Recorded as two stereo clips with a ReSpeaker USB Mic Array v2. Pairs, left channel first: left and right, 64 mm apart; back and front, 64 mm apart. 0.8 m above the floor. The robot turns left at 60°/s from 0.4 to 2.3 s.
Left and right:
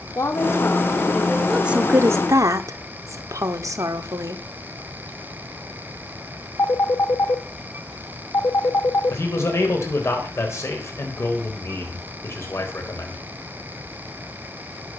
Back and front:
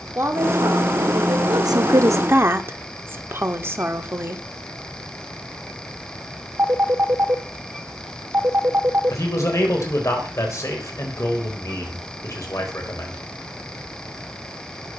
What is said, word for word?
So good as that, said Polly sorrowfully. But he was unable to adopt that safe and golden mean which his wife recommended.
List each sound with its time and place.
0.1 s a woman speaking: 50° left, 2.5 m; by 1.4 s 10° right, 2.5 m
1.5 s a woman speaking: 5° right, 1.6 m; by 4.4 s 55° right, 1.6 m
6.6 s a phone ringing: 55° left, 1.2 m
9.1 s a man speaking: 135° left, 4 m